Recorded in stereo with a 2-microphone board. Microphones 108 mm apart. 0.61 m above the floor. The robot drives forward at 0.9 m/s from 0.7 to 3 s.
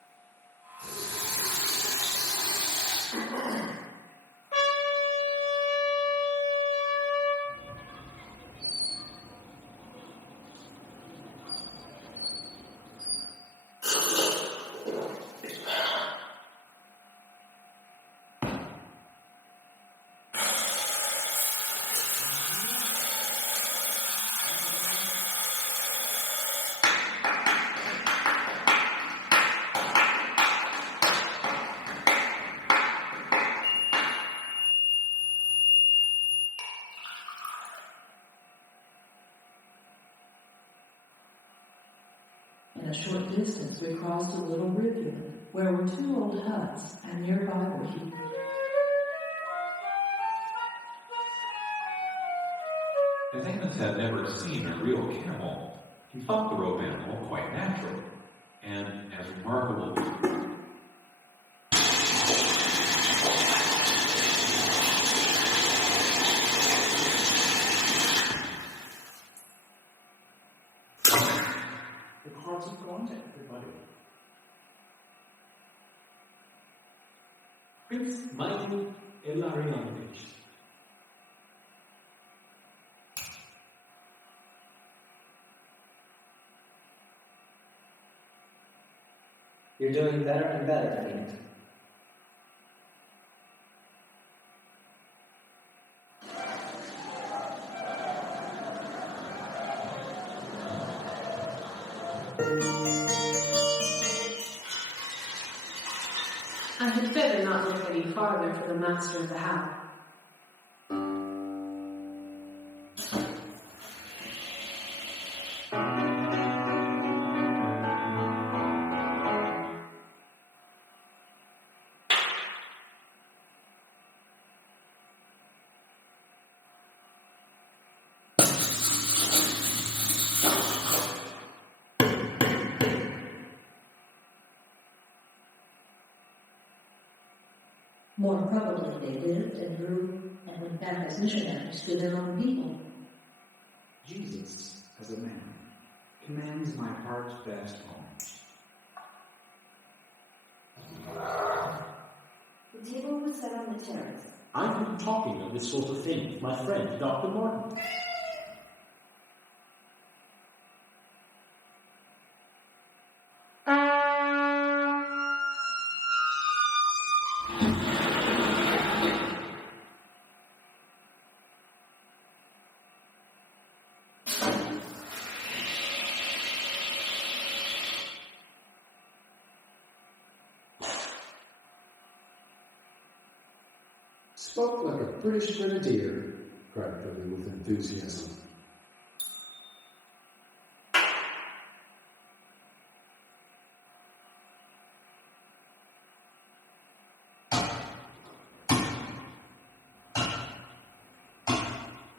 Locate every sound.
0.8 s a running tap: 15° left (ahead or behind), 1.9 m; by 3.0 s 45° left (ahead or behind), 0.6 m
3.1 s throat clearing: 20° left (ahead or behind), 1.9 m
4.5 s a trumpet: 75° left (ahead or behind), 0.8 m
7.5 s a squeak: 15° right (ahead or behind), 0.9 m
13.8 s a gasp: 35° right (ahead or behind), 1.6 m
18.4 s a splash: 15° right (ahead or behind), 0.9 m
20.3 s breathing: 20° left (ahead or behind), 0.7 m
26.8 s a clap: 40° left (ahead or behind), 1.0 m
33.6 s an explosion: 35° left (ahead or behind), 1.8 m
36.6 s a clink: 45° left (ahead or behind), 0.6 m
42.8 s a woman speaking: 50° left (ahead or behind), 1.4 m
48.1 s a flute: 50° left (ahead or behind), 0.6 m
53.3 s a man speaking: 10° right (ahead or behind), 1.7 m
60.0 s tapping: 20° right (ahead or behind), 0.5 m
61.7 s boiling: 50° right (ahead or behind), 1.7 m
68.3 s a splash: 30° left (ahead or behind), 0.7 m
72.2 s a woman speaking: 5° right (ahead or behind), 1.3 m
77.9 s a man speaking: 10° right (ahead or behind), 1.7 m
83.2 s a finger snap: 40° left (ahead or behind), 1.0 m
89.8 s a man speaking: 35° right (ahead or behind), 1.1 m
96.2 s a bird: 35° left (ahead or behind), 1.4 m
102.4 s a guitar: 15° left (ahead or behind), 0.7 m
104.4 s a chime: 25° right (ahead or behind), 1.6 m
106.8 s a woman speaking: 10° right (ahead or behind), 1.1 m
110.9 s a guitar: 40° left (ahead or behind), 1.1 m
113.0 s sawing: 60° right (ahead or behind), 0.8 m
115.7 s a piano: 30° right (ahead or behind), 0.8 m
122.1 s a clap: 55° right (ahead or behind), 0.7 m
128.4 s writing: 50° right (ahead or behind), 0.7 m
132.0 s hammering: 50° left (ahead or behind), 0.8 m
138.2 s a woman speaking: 45° left (ahead or behind), 1.2 m
144.0 s a man speaking: 10° right (ahead or behind), 1.3 m
148.2 s a clink: 30° left (ahead or behind), 0.6 m
150.8 s a cat meowing: 15° left (ahead or behind), 1.0 m
152.7 s a woman speaking: 35° right (ahead or behind), 0.9 m
154.5 s a man speaking: 25° right (ahead or behind), 0.6 m
157.7 s a cat meowing: 70° left (ahead or behind), 0.8 m
163.7 s a trumpet: 10° right (ahead or behind), 0.8 m
165.0 s a squeak: 50° right (ahead or behind), 1.2 m
167.4 s a sliding door: 50° left (ahead or behind), 1.2 m
174.3 s sawing: 15° left (ahead or behind), 1.7 m
180.8 s a crack: 60° right (ahead or behind), 0.8 m
184.4 s a man speaking: 40° right (ahead or behind), 1.5 m
189.2 s a bell: 50° left (ahead or behind), 0.7 m
190.9 s a clap: centre (ahead or behind), 1.0 m
197.5 s an alarm clock: 30° left (ahead or behind), 2.0 m